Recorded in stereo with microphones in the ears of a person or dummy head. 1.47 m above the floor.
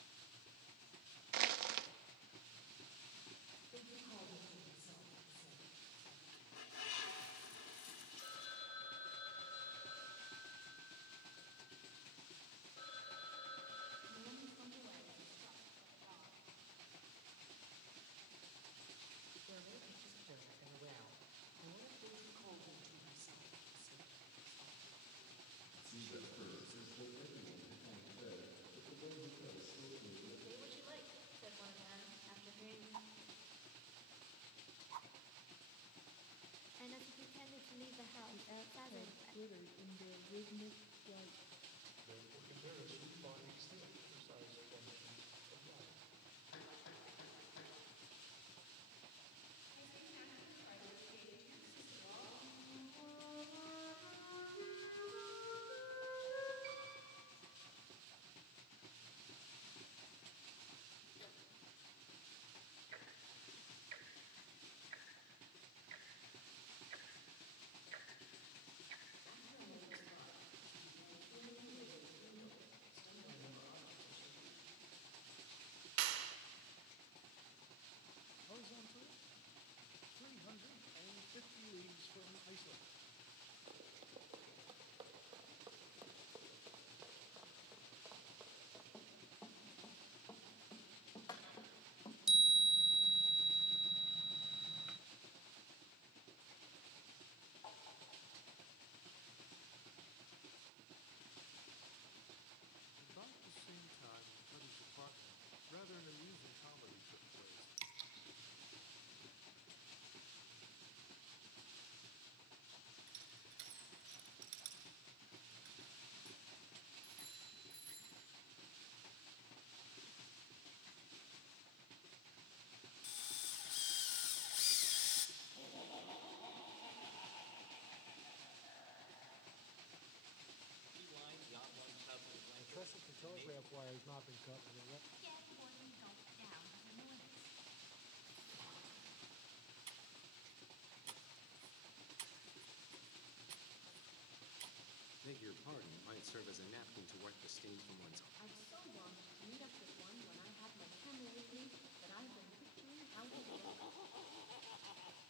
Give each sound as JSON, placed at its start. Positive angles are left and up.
{"t": 1.3, "sound": "crushing", "side_deg": -50, "distance_m": 0.6}
{"t": 3.7, "sound": "a woman speaking", "side_deg": 25, "distance_m": 7.0}
{"t": 6.3, "sound": "a bird", "side_deg": 75, "distance_m": 2.5}
{"t": 8.2, "sound": "a phone ringing", "side_deg": 40, "distance_m": 5.5}
{"t": 14.1, "sound": "a woman speaking", "side_deg": -40, "distance_m": 3.0}
{"t": 19.5, "sound": "a man speaking", "side_deg": -80, "distance_m": 1.5}
{"t": 22.0, "sound": "a woman speaking", "side_deg": -55, "distance_m": 4.0}
{"t": 25.7, "sound": "a man speaking", "side_deg": 30, "distance_m": 8.0}
{"t": 30.4, "sound": "a woman speaking", "side_deg": -5, "distance_m": 7.0}
{"t": 32.9, "sound": "a whoosh", "side_deg": -65, "distance_m": 0.5}
{"t": 36.8, "sound": "a woman speaking", "side_deg": 5, "distance_m": 1.0}
{"t": 38.3, "sound": "a woman speaking", "side_deg": 35, "distance_m": 0.8}
{"t": 42.0, "sound": "a man speaking", "side_deg": -40, "distance_m": 5.5}
{"t": 46.5, "sound": "hammering", "side_deg": 85, "distance_m": 5.0}
{"t": 49.8, "sound": "a woman speaking", "side_deg": 60, "distance_m": 9.0}
{"t": 52.4, "sound": "a flute", "side_deg": 25, "distance_m": 3.0}
{"t": 56.6, "sound": "a piano", "side_deg": -75, "distance_m": 8.5}
{"t": 61.2, "sound": "a microwave", "side_deg": 30, "distance_m": 1.7}
{"t": 62.9, "sound": "ticking", "side_deg": -30, "distance_m": 1.3}
{"t": 69.3, "sound": "a woman speaking", "side_deg": 60, "distance_m": 7.0}
{"t": 76.0, "sound": "a clap", "side_deg": -80, "distance_m": 1.1}
{"t": 78.5, "sound": "a man speaking", "side_deg": 30, "distance_m": 1.2}
{"t": 83.7, "sound": "running footsteps", "side_deg": -40, "distance_m": 3.5}
{"t": 88.9, "sound": "running footsteps", "side_deg": 5, "distance_m": 4.0}
{"t": 92.3, "sound": "a chime", "side_deg": -5, "distance_m": 0.6}
{"t": 97.6, "sound": "tapping", "side_deg": 20, "distance_m": 1.3}
{"t": 103.0, "sound": "a man speaking", "side_deg": 55, "distance_m": 0.8}
{"t": 107.8, "sound": "dripping", "side_deg": -80, "distance_m": 2.0}
{"t": 113.1, "sound": "crushing", "side_deg": -75, "distance_m": 6.0}
{"t": 117.0, "sound": "a bicycle bell", "side_deg": 5, "distance_m": 6.5}
{"t": 123.0, "sound": "a drill", "side_deg": 65, "distance_m": 1.5}
{"t": 125.4, "sound": "laughter", "side_deg": 25, "distance_m": 8.0}
{"t": 130.9, "sound": "a man speaking", "side_deg": -80, "distance_m": 2.0}
{"t": 132.6, "sound": "a man speaking", "side_deg": 10, "distance_m": 0.6}
{"t": 135.1, "sound": "a woman speaking", "side_deg": 75, "distance_m": 1.8}
{"t": 138.3, "sound": "a splash", "side_deg": -15, "distance_m": 5.5}
{"t": 139.9, "sound": "breathing", "side_deg": -35, "distance_m": 1.0}
{"t": 145.2, "sound": "a man speaking", "side_deg": 70, "distance_m": 0.9}
{"t": 148.4, "sound": "a woman speaking", "side_deg": 30, "distance_m": 3.0}
{"t": 153.1, "sound": "laughter", "side_deg": 70, "distance_m": 0.9}